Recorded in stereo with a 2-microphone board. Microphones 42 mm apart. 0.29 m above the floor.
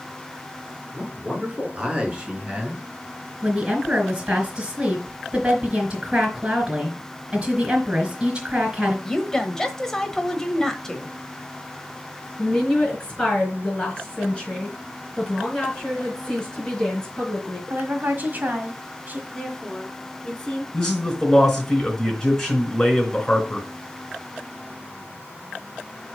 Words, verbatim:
What wonderful eyes she had. When the emperor was fast asleep, the bed began to crack loudly, and to the empress each crack had, "You've done just as I told you not to." The minuet expired in the last century, but long after it had ceased to be danced publicly. However hard she tried, she therefore, it seemed... This is the philosophy of the Egyptian Lay of the Harper.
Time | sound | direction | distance
0.9 | a man speaking | 5° right (ahead or behind) | 4.5 m
3.4 | a woman speaking | 25° right (ahead or behind) | 3 m
9.1 | a woman speaking | 10° left (ahead or behind) | 1.1 m
12.4 | a woman speaking | 10° left (ahead or behind) | 3.5 m
17.7 | a woman speaking | 45° right (ahead or behind) | 1.7 m
19.3 | a woman speaking | 15° left (ahead or behind) | 2.5 m
20.7 | a man speaking | 15° left (ahead or behind) | 3 m